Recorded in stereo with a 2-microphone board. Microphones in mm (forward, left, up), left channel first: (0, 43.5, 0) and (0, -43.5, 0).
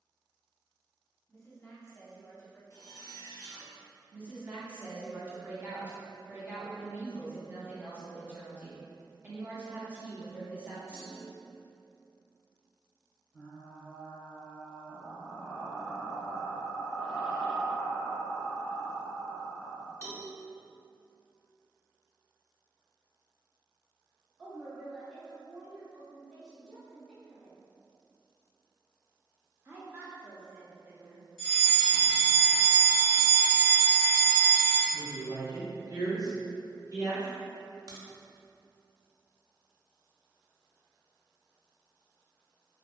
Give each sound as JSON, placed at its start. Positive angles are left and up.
{"t": 1.3, "sound": "a woman speaking", "side_deg": 30, "distance_m": 0.8}
{"t": 2.7, "sound": "a zipper", "side_deg": 40, "distance_m": 0.6}
{"t": 4.1, "sound": "a woman speaking", "side_deg": -15, "distance_m": 0.7}
{"t": 10.9, "sound": "a clunk", "side_deg": 30, "distance_m": 1.2}
{"t": 13.3, "sound": "frying", "side_deg": 5, "distance_m": 1.4}
{"t": 20.0, "sound": "a cowbell", "side_deg": 30, "distance_m": 0.6}
{"t": 24.4, "sound": "a woman speaking", "side_deg": 0, "distance_m": 0.8}
{"t": 29.6, "sound": "a woman speaking", "side_deg": -25, "distance_m": 0.6}
{"t": 31.4, "sound": "a fire alarm", "side_deg": 15, "distance_m": 1.9}
{"t": 34.9, "sound": "a woman speaking", "side_deg": -45, "distance_m": 1.2}
{"t": 37.9, "sound": "a crack", "side_deg": -50, "distance_m": 0.6}